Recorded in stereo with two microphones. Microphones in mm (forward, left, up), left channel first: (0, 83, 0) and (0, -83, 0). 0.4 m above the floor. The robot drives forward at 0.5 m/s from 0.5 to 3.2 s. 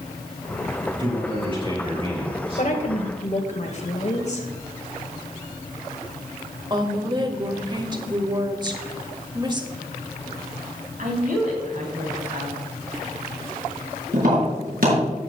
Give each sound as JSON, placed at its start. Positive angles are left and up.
{"t": 0.9, "sound": "a man speaking", "side_deg": -30, "distance_m": 6.0}
{"t": 2.6, "sound": "a woman speaking", "side_deg": 50, "distance_m": 1.8}
{"t": 6.7, "sound": "a woman speaking", "side_deg": -30, "distance_m": 1.4}
{"t": 11.0, "sound": "a woman speaking", "side_deg": -60, "distance_m": 3.5}
{"t": 14.1, "sound": "tapping", "side_deg": -65, "distance_m": 6.0}